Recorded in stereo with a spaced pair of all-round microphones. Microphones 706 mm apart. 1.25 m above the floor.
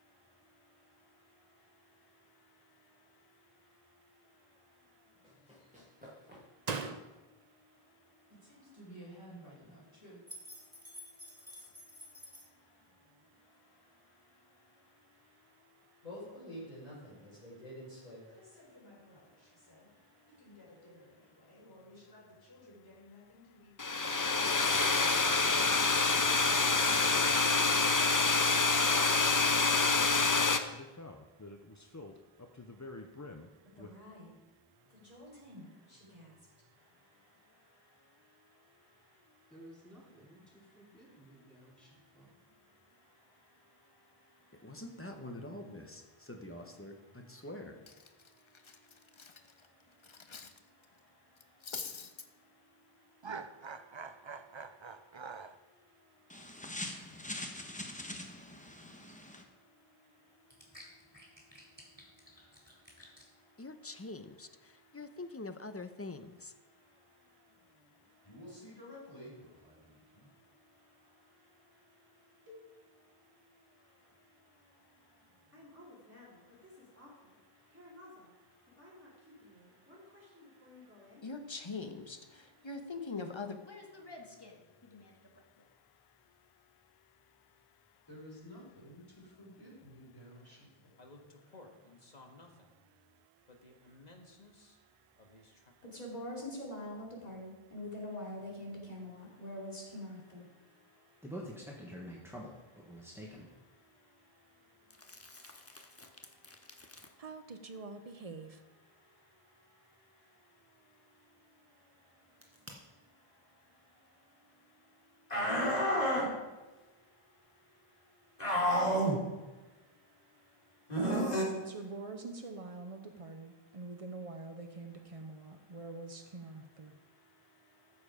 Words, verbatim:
It seems to be a hand right now, too. Both believed in nothing as they did in slavery. I sent for my brother, she said. You can get a dinner anyway, or we should let the children get nothing to eat. They found that it was filled up to the very brim the with... The ride, the jolting, she gasped. There is nothing to forbid me now, she thought. It wasn't that one at all, miss, said the ostler. I'd swear. You're changed. You're thinking of other things. You will see directly. You're changed. You're thinking of other... Where's the redskin? He demanded abruptly. There is nothing to forbid me now, she thought. I looked to port and saw nothing but the immenseness of these tracks. But Sir Bors and Sir Lionel departed, and within a while they came to Camelot, where was King Arthur. They both expected her to make trouble, but were mistaken. How did you all behave? Sir Bors and Sir Lionel departed, and within a while they came to Camelot, where was King Arthur.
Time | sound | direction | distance
5.2 | running footsteps | 5° right (ahead or behind) | 5.5 m
6.7 | a door slam | 70° right (ahead or behind) | 0.8 m
8.3 | a woman speaking | 25° right (ahead or behind) | 5.5 m
10.3 | keys jangling | 30° right (ahead or behind) | 2.0 m
16.0 | a man speaking | 80° left | 5 m
18.3 | a woman speaking | 35° left (ahead or behind) | 5.5 m
23.8 | a hair dryer | 30° left (ahead or behind) | 0.7 m
30.7 | a man speaking | 25° left (ahead or behind) | 0.8 m
33.6 | a woman speaking | 80° left | 4.5 m
39.5 | a woman speaking | centre (ahead or behind) | 4 m
44.5 | a man speaking | 20° left (ahead or behind) | 1.4 m
47.9 | cutlery clinking | 45° left (ahead or behind) | 0.7 m
53.2 | laughter | 45° right (ahead or behind) | 0.6 m
56.3 | a bird | 10° left (ahead or behind) | 1.1 m
60.5 | chewing | 15° right (ahead or behind) | 3 m
63.6 | a woman speaking | 20° left (ahead or behind) | 0.6 m
68.2 | a man speaking | 35° left (ahead or behind) | 5 m
72.5 | a cowbell | 35° right (ahead or behind) | 3 m
75.5 | a woman speaking | 20° right (ahead or behind) | 3.5 m
81.2 | a woman speaking | 40° left (ahead or behind) | 1.1 m
83.6 | a woman speaking | 35° left (ahead or behind) | 2.0 m
88.1 | a woman speaking | 35° left (ahead or behind) | 4.5 m
91.0 | a man speaking | 85° left | 1.7 m
95.8 | a woman speaking | 75° left (ahead or behind) | 3 m
101.2 | a man speaking | 5° right (ahead or behind) | 1.5 m
104.9 | crumpling | 20° left (ahead or behind) | 0.9 m
107.2 | a woman speaking | 60° right (ahead or behind) | 0.9 m
112.4 | a crack | 25° right (ahead or behind) | 2 m
115.3 | a shout | 80° left | 4 m
121.5 | a woman speaking | 55° right (ahead or behind) | 0.9 m